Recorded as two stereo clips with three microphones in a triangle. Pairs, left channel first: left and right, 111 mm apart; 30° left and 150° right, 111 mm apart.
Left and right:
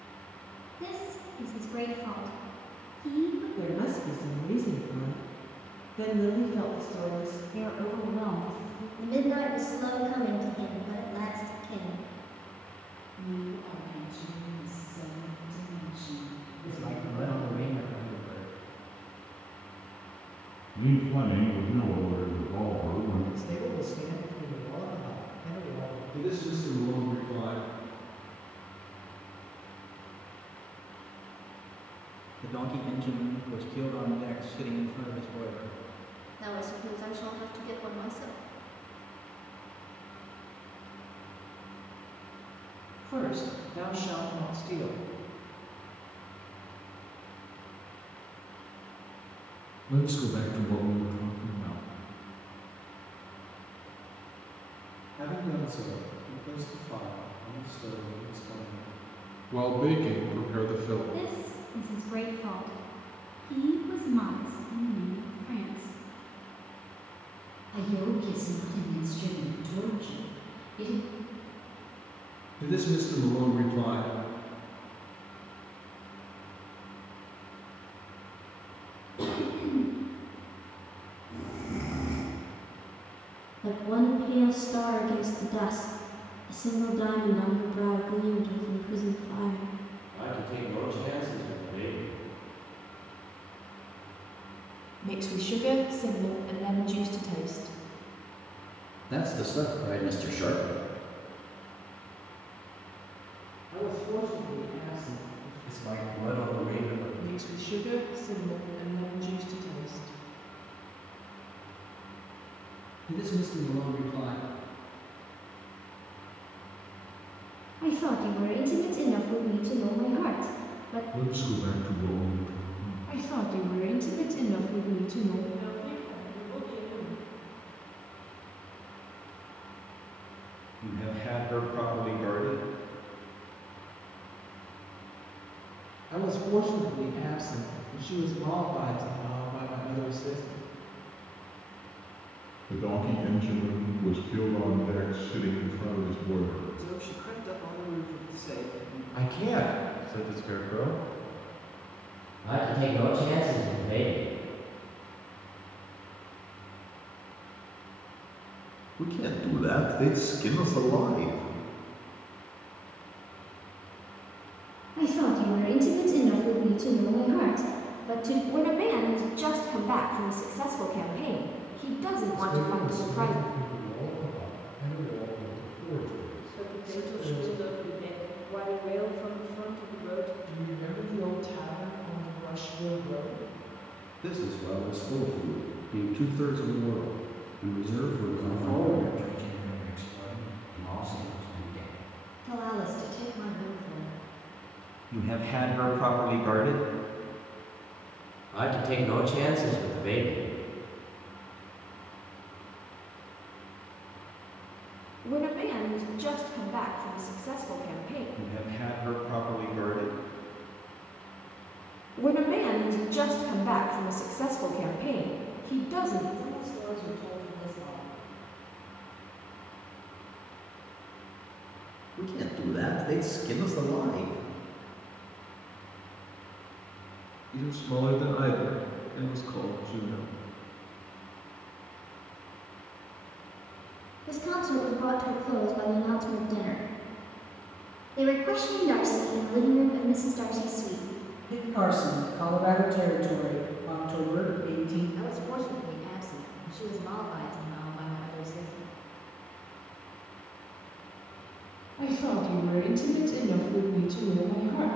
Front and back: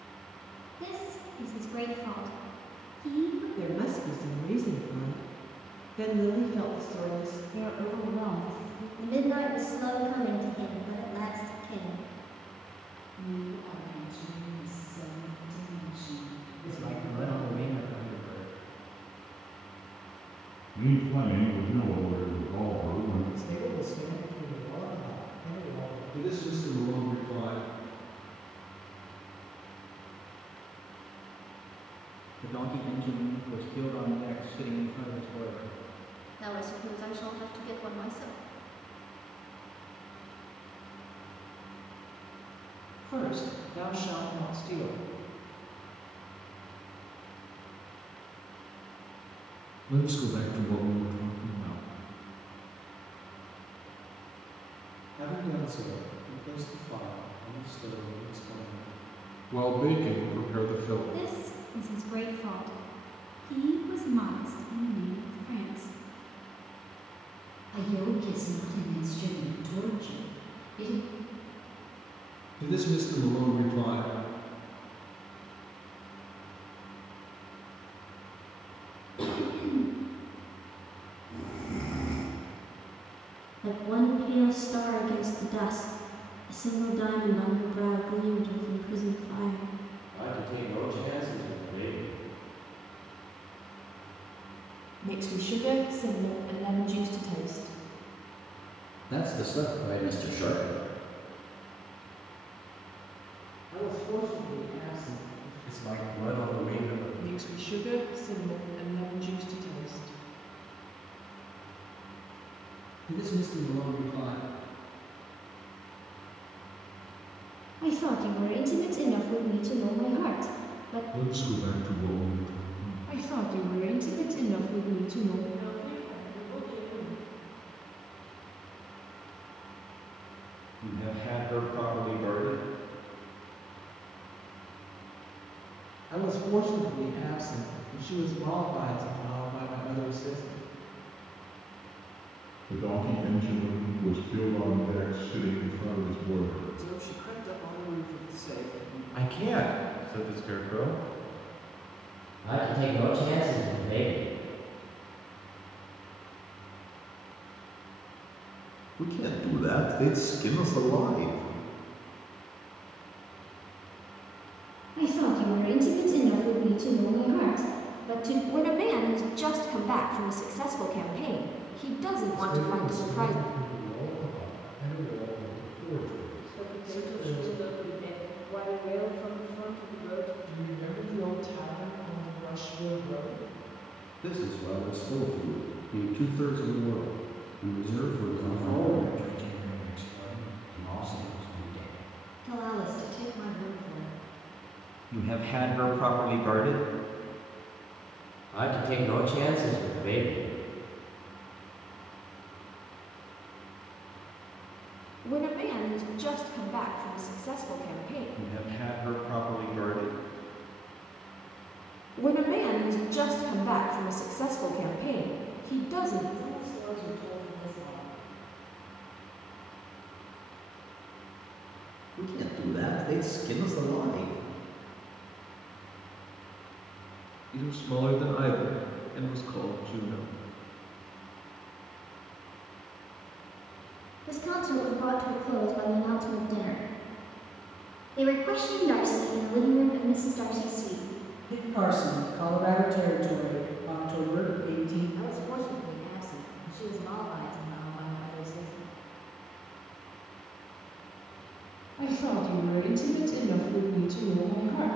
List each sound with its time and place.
0.8 s a woman speaking: 125° right, 1.7 m
3.6 s a woman speaking: 120° left, 1.2 m
7.5 s a woman speaking: 165° right, 1.1 m
9.0 s a woman speaking: 100° right, 1.3 m
13.2 s a woman speaking: 70° right, 2.5 m
16.6 s a man speaking: 140° left, 1.5 m
20.8 s a man speaking: 75° left, 2.0 m
23.3 s a man speaking: 5° left, 1.7 m
26.1 s a man speaking: 55° right, 2 m
32.4 s a man speaking: straight ahead, 1.0 m
36.4 s a woman speaking: 50° right, 1.6 m
43.0 s a woman speaking: 45° right, 1.5 m
49.9 s a man speaking: 155° left, 1.2 m
55.2 s a man speaking: 165° right, 2.5 m
59.5 s a man speaking: 25° right, 1.2 m
61.1 s a woman speaking: 150° right, 1.4 m
67.7 s a woman speaking: 70° right, 2.5 m
72.6 s a man speaking: 25° left, 1.5 m
79.2 s a cough: 95° left, 1.7 m
83.6 s a woman speaking: 115° left, 1.9 m
90.1 s a man speaking: 105° right, 3 m
95.0 s a woman speaking: 170° left, 1.4 m
99.1 s a man speaking: 15° right, 1.3 m
103.7 s a woman speaking: 55° right, 2 m
105.7 s a man speaking: 50° right, 2.5 m
107.2 s a woman speaking: 70° right, 1.3 m
113.1 s a man speaking: 165° left, 2.5 m
117.8 s a woman speaking: 150° right, 1.4 m
121.1 s a man speaking: 150° right, 1.5 m
123.1 s a woman speaking: 150° left, 1.1 m
125.5 s a woman speaking: 105° right, 2.5 m
130.8 s a man speaking: 175° right, 2.0 m
136.1 s a woman speaking: 85° right, 2.5 m
142.7 s a man speaking: 170° left, 2 m
146.8 s a man speaking: 35° left, 1.2 m
149.1 s a man speaking: 105° left, 1.5 m
152.4 s a man speaking: 115° right, 2.0 m
159.0 s a man speaking: 45° left, 1.1 m
165.0 s a woman speaking: 125° right, 2 m
168.5 s a woman speaking: 65° right, 1.0 m
172.3 s a man speaking: 65° left, 1.9 m
176.6 s a woman speaking: 15° right, 1.3 m
180.5 s a woman speaking: 105° right, 2.5 m
184.2 s a man speaking: 25° right, 1.1 m
188.3 s a man speaking: 155° right, 2.5 m
192.4 s a woman speaking: 90° right, 1.2 m
195.1 s a man speaking: 110° right, 1.0 m
198.5 s a man speaking: straight ahead, 1.5 m
205.2 s a woman speaking: 40° right, 1.2 m
208.3 s a man speaking: 50° right, 1.7 m
212.2 s a woman speaking: 50° left, 1.1 m
216.4 s a woman speaking: 120° right, 3 m
222.2 s a man speaking: 175° right, 2.0 m
227.5 s a man speaking: 100° left, 1.3 m
234.3 s a woman speaking: 75° left, 1.5 m
238.2 s a woman speaking: 40° right, 1.9 m
241.5 s a woman speaking: 110° right, 3 m
245.2 s a woman speaking: 10° right, 1.5 m
252.0 s a woman speaking: 65° left, 1.6 m